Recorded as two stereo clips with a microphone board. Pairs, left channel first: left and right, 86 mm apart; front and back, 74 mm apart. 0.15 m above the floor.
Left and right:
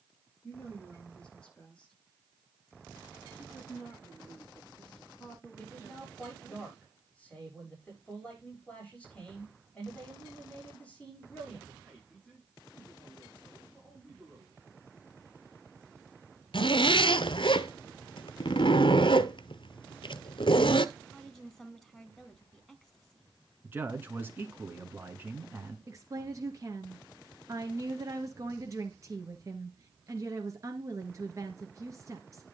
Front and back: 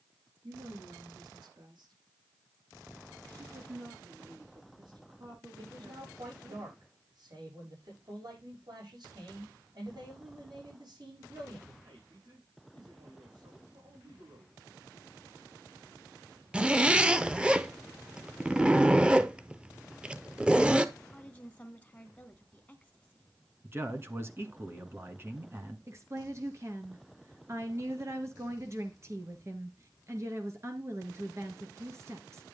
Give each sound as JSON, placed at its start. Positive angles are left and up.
{"t": 0.4, "sound": "a woman speaking", "azimuth_deg": 170, "distance_m": 7.5}
{"t": 3.3, "sound": "a woman speaking", "azimuth_deg": 170, "distance_m": 8.5}
{"t": 5.6, "sound": "a man speaking", "azimuth_deg": 165, "distance_m": 8.5}
{"t": 11.8, "sound": "a man speaking", "azimuth_deg": 180, "distance_m": 8.0}
{"t": 16.5, "sound": "a zipper", "azimuth_deg": 105, "distance_m": 0.7}
{"t": 20.9, "sound": "a woman speaking", "azimuth_deg": 5, "distance_m": 1.4}
{"t": 23.6, "sound": "a man speaking", "azimuth_deg": -140, "distance_m": 2.0}
{"t": 25.9, "sound": "a woman speaking", "azimuth_deg": -135, "distance_m": 1.9}